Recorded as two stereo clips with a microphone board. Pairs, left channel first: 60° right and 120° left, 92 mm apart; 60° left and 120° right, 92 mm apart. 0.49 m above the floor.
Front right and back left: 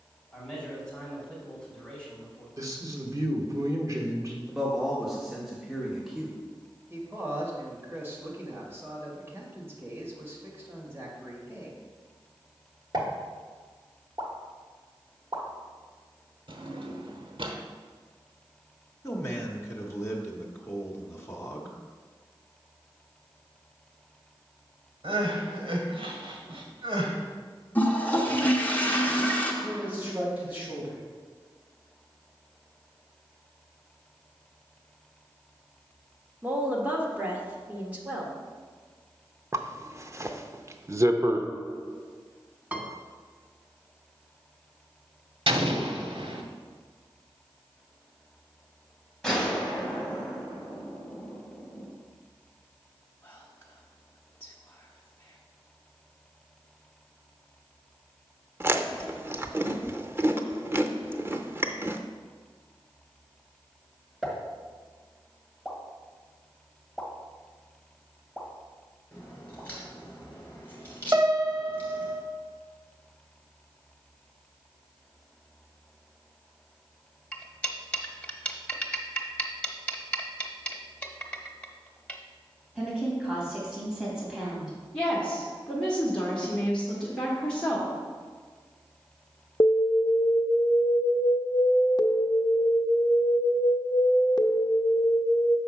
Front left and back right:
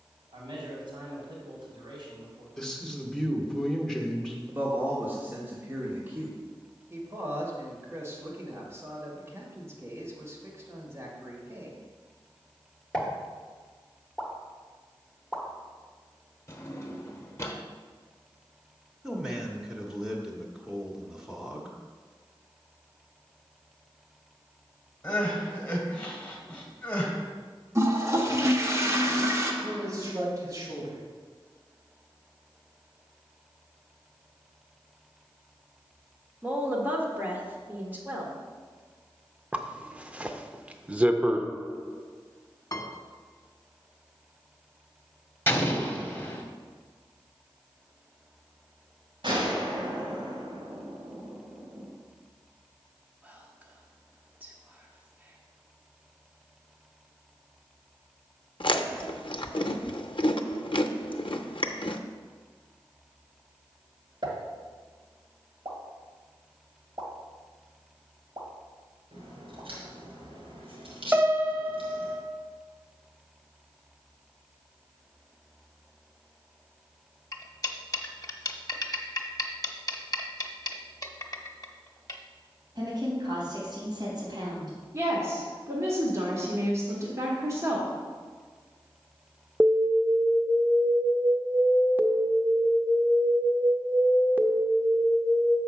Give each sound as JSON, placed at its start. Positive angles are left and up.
{"t": 0.3, "sound": "a man speaking", "azimuth_deg": -140, "distance_m": 3.0}
{"t": 2.6, "sound": "a man speaking", "azimuth_deg": 140, "distance_m": 1.5}
{"t": 4.5, "sound": "a man speaking", "azimuth_deg": -155, "distance_m": 1.2}
{"t": 6.9, "sound": "a man speaking", "azimuth_deg": -175, "distance_m": 1.9}
{"t": 12.9, "sound": "a pop", "azimuth_deg": 140, "distance_m": 1.3}
{"t": 16.5, "sound": "a drawer", "azimuth_deg": 115, "distance_m": 1.0}
{"t": 19.0, "sound": "a man speaking", "azimuth_deg": -45, "distance_m": 1.1}
{"t": 25.0, "sound": "crying", "azimuth_deg": 130, "distance_m": 1.9}
{"t": 27.8, "sound": "a toilet flushing", "azimuth_deg": -115, "distance_m": 1.0}
{"t": 29.6, "sound": "a man speaking", "azimuth_deg": -170, "distance_m": 3.0}
{"t": 36.4, "sound": "a woman speaking", "azimuth_deg": -175, "distance_m": 1.5}
{"t": 39.5, "sound": "a zipper", "azimuth_deg": 170, "distance_m": 0.5}
{"t": 42.7, "sound": "a piano", "azimuth_deg": 60, "distance_m": 1.2}
{"t": 45.5, "sound": "an explosion", "azimuth_deg": 125, "distance_m": 1.0}
{"t": 49.2, "sound": "a gunshot", "azimuth_deg": -145, "distance_m": 2.5}
{"t": 53.2, "sound": "whispering", "azimuth_deg": -75, "distance_m": 0.9}
{"t": 58.6, "sound": "chewing", "azimuth_deg": 60, "distance_m": 0.6}
{"t": 64.2, "sound": "a pop", "azimuth_deg": -150, "distance_m": 1.6}
{"t": 69.1, "sound": "a crack", "azimuth_deg": -130, "distance_m": 2.5}
{"t": 71.1, "sound": "a piano", "azimuth_deg": 175, "distance_m": 0.7}
{"t": 77.3, "sound": "cutlery clinking", "azimuth_deg": 15, "distance_m": 0.8}
{"t": 82.8, "sound": "a woman speaking", "azimuth_deg": -155, "distance_m": 3.5}
{"t": 84.9, "sound": "a woman speaking", "azimuth_deg": -130, "distance_m": 1.5}
{"t": 89.6, "sound": "an alarm", "azimuth_deg": -55, "distance_m": 0.5}